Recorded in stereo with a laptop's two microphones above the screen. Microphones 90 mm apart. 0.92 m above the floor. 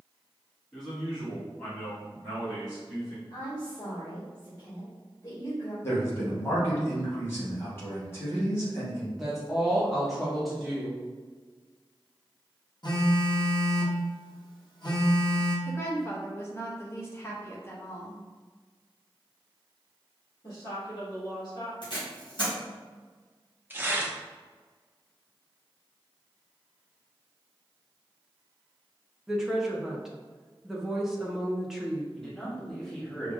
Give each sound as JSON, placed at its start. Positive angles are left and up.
{"t": 0.7, "sound": "a man speaking", "side_deg": 10, "distance_m": 1.6}
{"t": 3.3, "sound": "a woman speaking", "side_deg": 60, "distance_m": 1.8}
{"t": 5.8, "sound": "a man speaking", "side_deg": 25, "distance_m": 1.3}
{"t": 9.2, "sound": "a woman speaking", "side_deg": 0, "distance_m": 0.9}
{"t": 12.8, "sound": "a phone buzzing", "side_deg": 50, "distance_m": 0.8}
{"t": 15.7, "sound": "a woman speaking", "side_deg": 25, "distance_m": 0.6}
{"t": 20.4, "sound": "a woman speaking", "side_deg": 45, "distance_m": 1.9}
{"t": 21.8, "sound": "tape being pulled", "side_deg": 50, "distance_m": 1.3}
{"t": 23.7, "sound": "tearing paper", "side_deg": -20, "distance_m": 0.7}
{"t": 29.3, "sound": "a woman speaking", "side_deg": -5, "distance_m": 0.5}
{"t": 32.1, "sound": "a man speaking", "side_deg": 5, "distance_m": 0.9}